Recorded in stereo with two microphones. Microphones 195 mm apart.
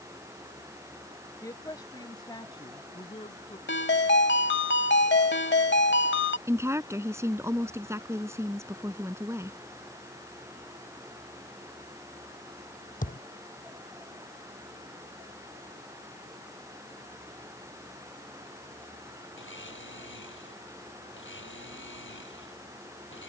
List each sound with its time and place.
1.4 s a woman speaking: 20° left (ahead or behind); by 3.6 s 25° left (ahead or behind)
3.7 s a ringtone: 70° left (ahead or behind)
6.5 s a woman speaking: 15° right (ahead or behind)
13.0 s a thud: 45° left (ahead or behind)
19.3 s a blender: 85° left